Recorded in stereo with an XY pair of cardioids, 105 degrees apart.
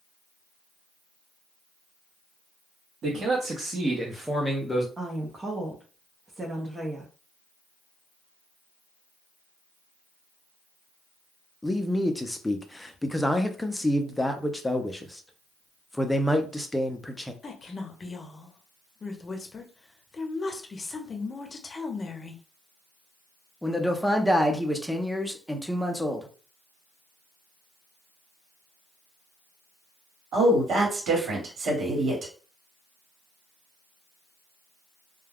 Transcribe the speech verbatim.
They cannot succeed in forming those. "I am cold," said Andrea. Leave me to speak, because I have conceived that which thou wishest. For they might disdain perchance. "That cannot be all," Ruth whispered. "There must be something more to tell, Mary." When the Dauphin died, he was ten years and two months old. "Oh, that's different," said the idiot.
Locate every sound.
3.0 s a man speaking: 45° right, 1.1 m; by 4.9 s 20° left, 0.7 m
5.0 s a woman speaking: 25° right, 0.8 m
11.6 s a man speaking: 5° left, 0.5 m
17.4 s a woman speaking: 35° left, 0.8 m
23.6 s a man speaking: straight ahead, 0.6 m
30.3 s a woman speaking: 65° right, 1.3 m